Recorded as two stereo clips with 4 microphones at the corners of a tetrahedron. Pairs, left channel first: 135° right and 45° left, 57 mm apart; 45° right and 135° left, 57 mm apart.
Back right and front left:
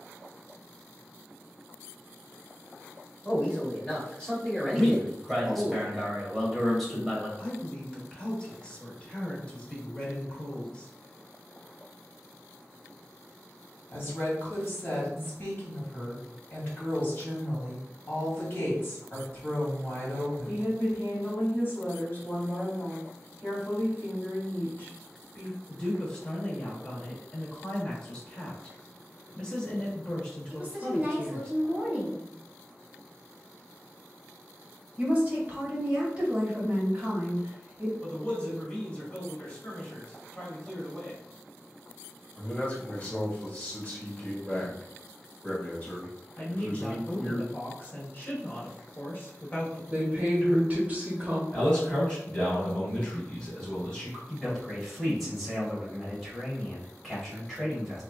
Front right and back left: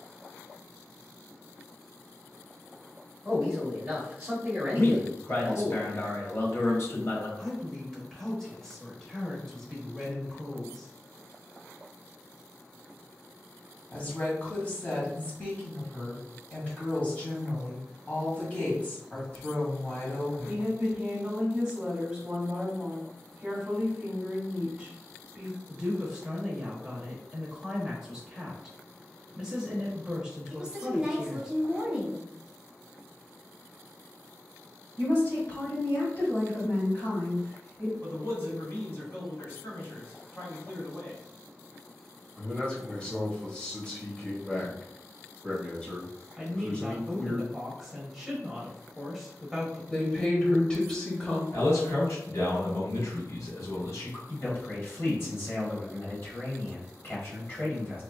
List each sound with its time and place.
3.2 s a man speaking: 135° right, 1.3 m; by 5.7 s 115° left, 1.5 m
4.7 s a man speaking: 50° right, 1.3 m
7.4 s a woman speaking: 110° right, 1.0 m
13.9 s a woman speaking: 100° right, 1.9 m
20.5 s a woman speaking: 150° right, 1.7 m
25.7 s a woman speaking: 165° right, 0.9 m
30.5 s a woman speaking: 75° left, 1.1 m
35.0 s a woman speaking: 20° right, 2.0 m
38.0 s a man speaking: 75° right, 1.5 m
42.4 s a man speaking: 100° right, 1.4 m
46.4 s a woman speaking: 140° right, 1.3 m
49.9 s a woman speaking: 10° left, 1.2 m
51.5 s a man speaking: 70° right, 1.8 m
54.3 s a man speaking: 45° right, 1.6 m